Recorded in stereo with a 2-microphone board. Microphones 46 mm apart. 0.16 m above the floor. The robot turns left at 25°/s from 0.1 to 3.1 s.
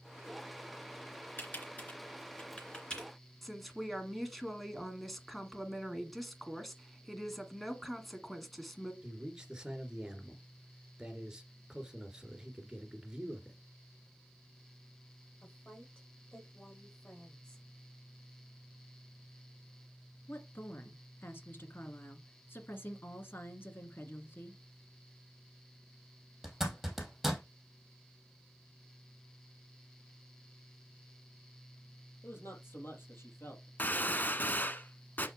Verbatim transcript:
Since we are mutually on this complementary discourse, it is of no consequence to smooth. He reached the side of the animal, that is, close enough so that he could get a good view of it. A fight that won France. What thorn? Asked Mister Carlyle, suppressing all signs of incredulity. It was not so much that she felt.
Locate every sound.
1.4 s typing on a keyboard: 45° left (ahead or behind), 2.5 m; by 3.1 s 15° left (ahead or behind), 2.5 m
3.4 s a woman speaking: centre (ahead or behind), 1.7 m
9.0 s a man speaking: 15° right (ahead or behind), 2.5 m
15.4 s a woman speaking: 25° left (ahead or behind), 6 m
20.3 s a woman speaking: 45° left (ahead or behind), 1.8 m
26.4 s a zipper: 5° right (ahead or behind), 3 m
32.2 s a man speaking: 55° left (ahead or behind), 4 m
33.8 s a gunshot: 40° left (ahead or behind), 0.9 m